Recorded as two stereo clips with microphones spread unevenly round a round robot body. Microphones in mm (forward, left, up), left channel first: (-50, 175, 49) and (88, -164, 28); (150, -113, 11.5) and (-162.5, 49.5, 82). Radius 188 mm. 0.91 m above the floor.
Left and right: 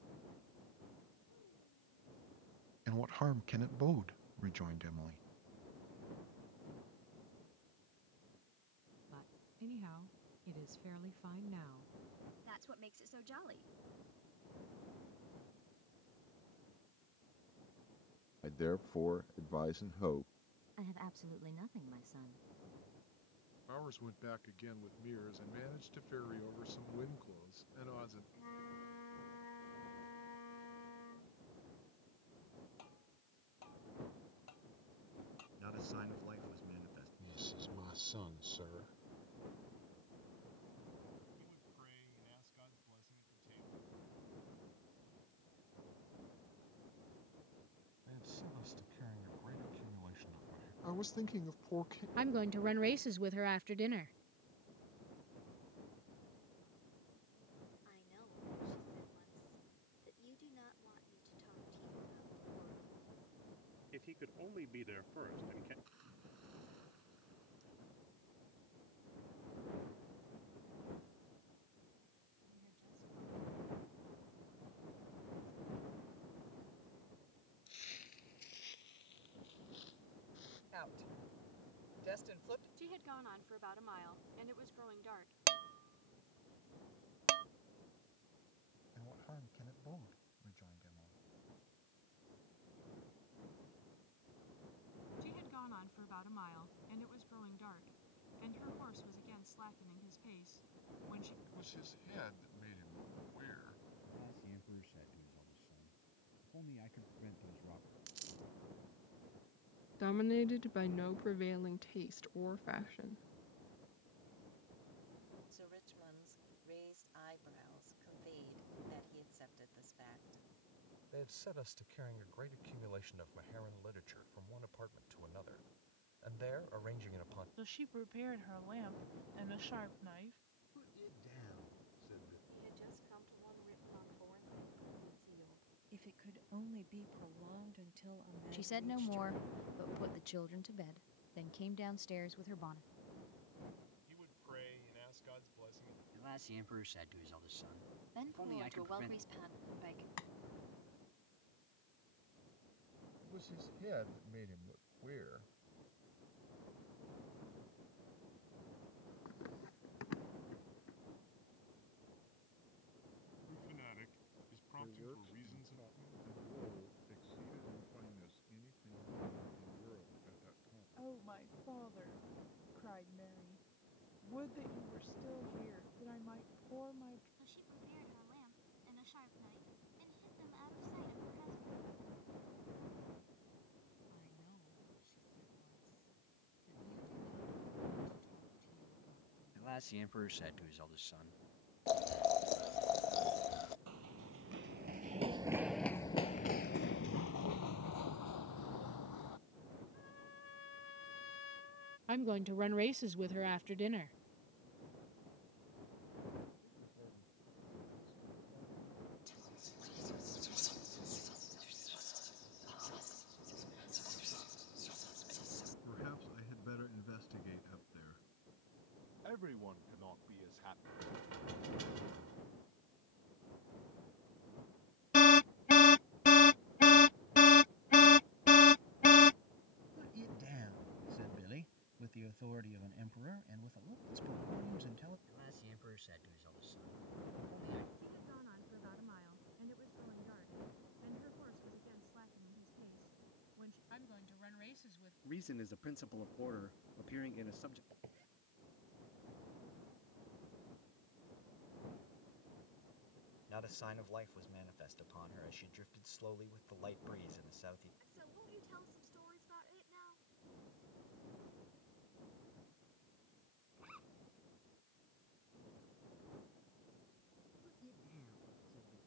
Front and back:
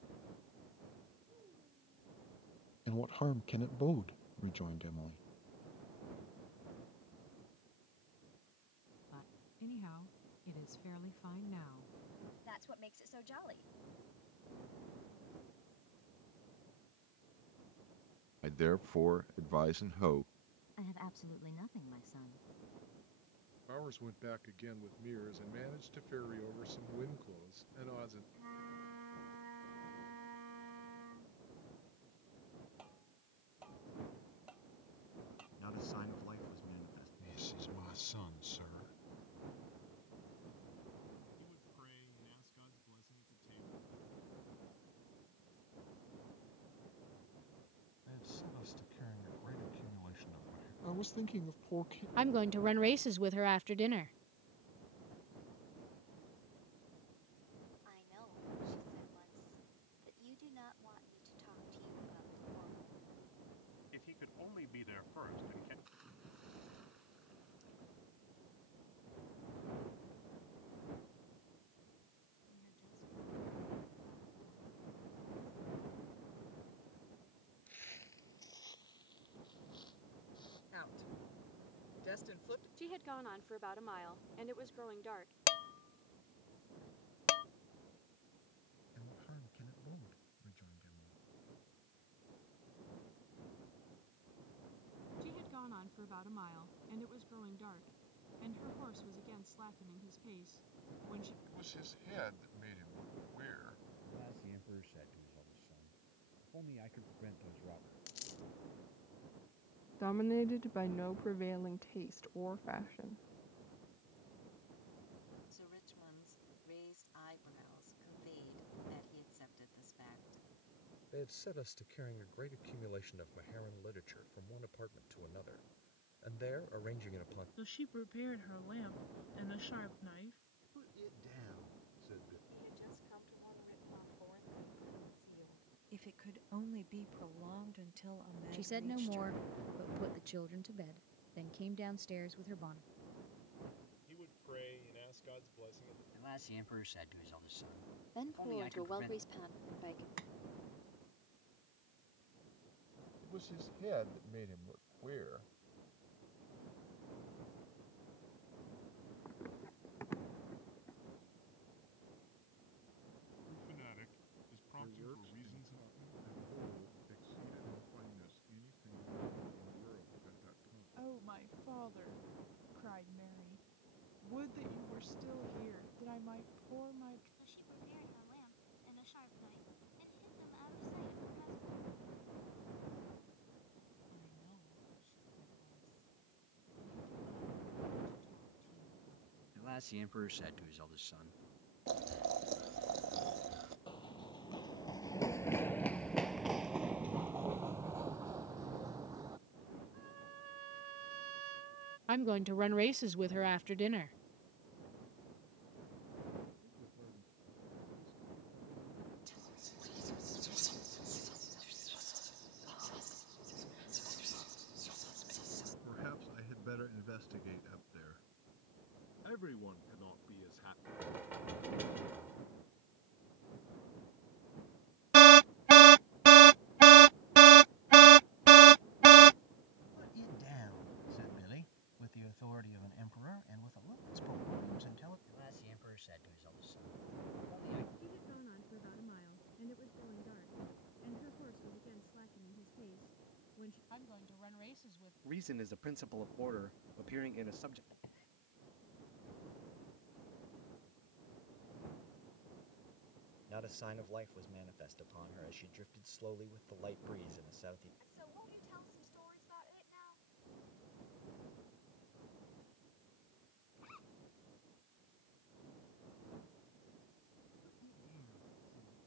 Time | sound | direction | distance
1.3 | a child speaking | 75° left | ?
2.9 | a man speaking | 95° right | ?
9.1 | a woman speaking | 35° right | ?
12.4 | a woman speaking | 20° right | ?
18.4 | a man speaking | 165° right | ?
20.8 | a woman speaking | 35° right | ?
23.7 | a man speaking | 90° left | ?
28.3 | a flute | 130° left | ?
32.8 | tapping | 65° left | ?
35.6 | a man speaking | 60° right | ?
37.2 | a man speaking | 10° left | ?
41.4 | a man speaking | 80° right | ?
48.1 | a man speaking | 40° right | ?
50.8 | a woman speaking | 30° left | ?
52.2 | a woman speaking | 130° right | ?
57.9 | a woman speaking | 175° left | ?
63.9 | a man speaking | straight ahead | ?
65.8 | a splash | 120° right | ?
72.5 | a woman speaking | 60° right | ?
77.7 | footsteps | 85° left | ?
80.7 | a woman speaking | 85° right | ?
82.8 | a woman speaking | 115° right | ?
85.5 | dishes clattering | 40° right | ?
89.0 | a man speaking | 30° left | ?
95.2 | a woman speaking | 75° left | ?
101.4 | a man speaking | 160° left | ?
104.0 | a man speaking | 155° left | ?
108.1 | a dropped coin | 15° right | ?
110.0 | a woman speaking | 50° left | ?
115.5 | a woman speaking | 55° right | ?
121.1 | a man speaking | 90° right | ?
127.6 | a woman speaking | 75° right | ?
130.8 | a man speaking | 140° left | ?
132.5 | a woman speaking | 40° right | ?
135.9 | a woman speaking | 135° right | ?
138.5 | a woman speaking | 85° left | ?
144.1 | a man speaking | 95° right | ?
146.1 | a man speaking | 35° right | ?
148.2 | a woman speaking | 105° right | ?
150.2 | chopping | 90° left | ?
153.2 | a man speaking | 135° right | ?
159.2 | running footsteps | 65° left | ?
163.5 | a man speaking | 45° left | ?
164.8 | a man speaking | 155° right | ?
171.0 | a woman speaking | 160° right | ?
177.4 | a woman speaking | 35° right | ?
184.1 | a woman speaking | 45° left | ?
189.6 | a man speaking | 100° left | ?
191.9 | boiling | 95° left | ?
193.9 | running footsteps | 110° right | ?
199.9 | a trumpet | 175° left | ?
202.1 | a woman speaking | 130° right | ?
206.5 | a man speaking | 100° left | ?
209.3 | whispering | 115° left | ?
215.8 | a man speaking | 155° left | ?
219.2 | a man speaking | 65° right | ?
220.8 | knocking | 120° right | ?
225.1 | an alarm | 175° right | ?
230.0 | a man speaking | straight ahead | ?
235.3 | a man speaking | 10° right | ?
238.0 | a woman speaking | 95° right | ?
243.9 | a woman speaking | 50° left | ?
245.2 | a man speaking | 170° left | ?
247.9 | a squeak | 60° right | ?
253.5 | a man speaking | 80° left | ?
258.0 | a woman speaking | 10° right | ?
263.8 | a zipper | 20° left | ?
267.6 | a man speaking | 25° left | ?